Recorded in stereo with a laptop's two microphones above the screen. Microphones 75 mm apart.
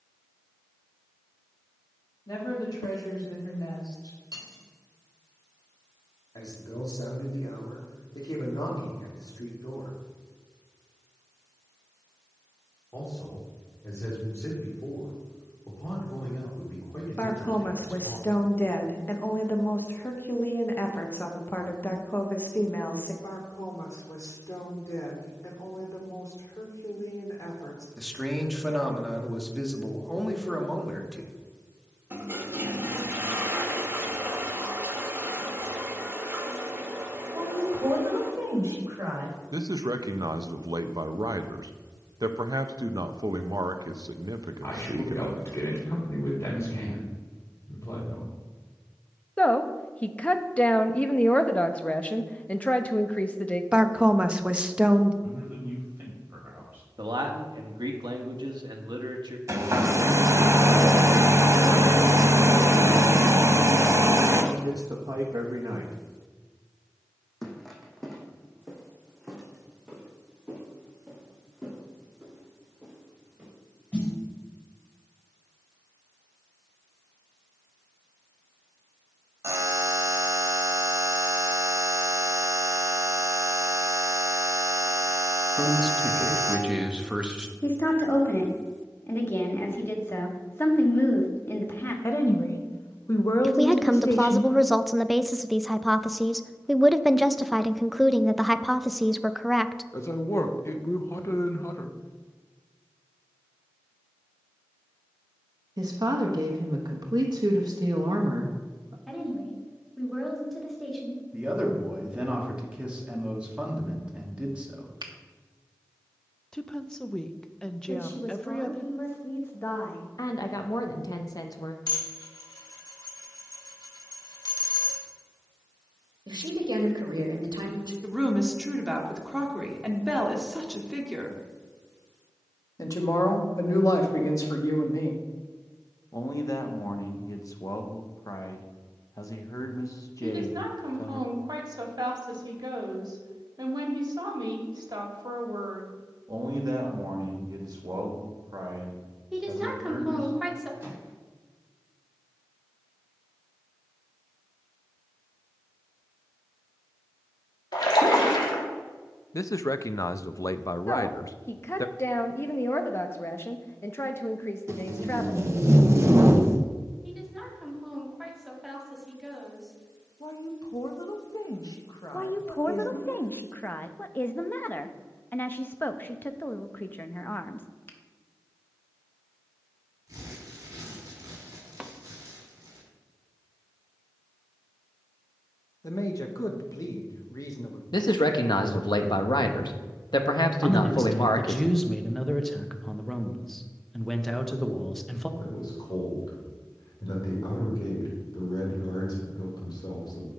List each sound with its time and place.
2.3 s a woman speaking: 55° left (ahead or behind), 2 m; by 4.2 s 75° left (ahead or behind), 3.5 m
4.3 s cutlery clinking: 75° left (ahead or behind), 2.5 m
6.3 s a man speaking: 70° left (ahead or behind), 3 m
12.9 s a man speaking: 40° left (ahead or behind), 2.5 m
17.2 s a woman speaking: 30° left (ahead or behind), 1.0 m
23.2 s a woman speaking: 45° left (ahead or behind), 3.5 m
28.0 s a man speaking: 5° left (ahead or behind), 2.0 m
32.1 s a toilet flushing: 30° right (ahead or behind), 1.1 m
37.3 s a woman speaking: 40° right (ahead or behind), 4 m
39.5 s a man speaking: 65° right (ahead or behind), 0.5 m
44.6 s a man speaking: 40° left (ahead or behind), 3 m
49.4 s a woman speaking: 20° left (ahead or behind), 1.0 m
53.7 s a woman speaking: 15° right (ahead or behind), 0.9 m
55.2 s a man speaking: 30° right (ahead or behind), 4.5 m
57.0 s a man speaking: 75° right (ahead or behind), 1.3 m
59.5 s a hair dryer: 45° right (ahead or behind), 1.1 m
64.5 s a man speaking: 60° right (ahead or behind), 1.0 m
67.4 s footsteps: 5° left (ahead or behind), 3 m; by 73.5 s 15° right (ahead or behind), 7 m
73.9 s a snare drum: 15° left (ahead or behind), 4 m
79.4 s a buzzer: 45° right (ahead or behind), 1.4 m
85.6 s a man speaking: 10° right (ahead or behind), 1.6 m
87.6 s a woman speaking: 35° left (ahead or behind), 2.0 m
92.0 s a woman speaking: 40° left (ahead or behind), 0.9 m
93.4 s a woman speaking: centre (ahead or behind), 0.6 m
99.9 s a man speaking: 40° left (ahead or behind), 0.9 m
105.8 s a woman speaking: 65° right (ahead or behind), 0.9 m
109.1 s a woman speaking: centre (ahead or behind), 1.7 m
111.3 s a man speaking: 15° right (ahead or behind), 2.5 m
115.0 s a finger snap: 70° right (ahead or behind), 1.2 m
116.5 s a woman speaking: 10° left (ahead or behind), 0.5 m
117.9 s a woman speaking: 30° left (ahead or behind), 1.3 m
120.2 s a woman speaking: 55° left (ahead or behind), 1.0 m
121.9 s dishes clattering: 65° left (ahead or behind), 1.6 m
126.3 s a woman speaking: 75° right (ahead or behind), 1.6 m
128.0 s a woman speaking: 10° right (ahead or behind), 2.0 m
132.8 s a woman speaking: 50° left (ahead or behind), 1.2 m
136.1 s a man speaking: 50° left (ahead or behind), 1.1 m
140.2 s a woman speaking: 70° right (ahead or behind), 2.5 m
146.3 s a man speaking: 60° right (ahead or behind), 1.4 m
149.3 s a woman speaking: 5° right (ahead or behind), 2.5 m
150.8 s a microwave: 35° right (ahead or behind), 3.5 m
157.7 s a splash: 80° left, 2.0 m
159.3 s a man speaking: 50° left (ahead or behind), 0.5 m
160.9 s a woman speaking: 35° left (ahead or behind), 1.1 m
164.7 s tape being pulled: 35° right (ahead or behind), 0.7 m
167.0 s a woman speaking: 5° right (ahead or behind), 2 m
170.2 s a woman speaking: 60° left (ahead or behind), 1.2 m
172.1 s a woman speaking: 30° left (ahead or behind), 0.8 m
177.9 s a finger snap: 30° left (ahead or behind), 0.8 m
180.1 s crumpling: 45° right (ahead or behind), 4.5 m
181.8 s tapping: 15° right (ahead or behind), 0.8 m
185.8 s a man speaking: 50° left (ahead or behind), 1.2 m
187.9 s a man speaking: 75° left (ahead or behind), 0.9 m
190.6 s a man speaking: 5° left (ahead or behind), 0.8 m
195.4 s a man speaking: 70° left (ahead or behind), 3 m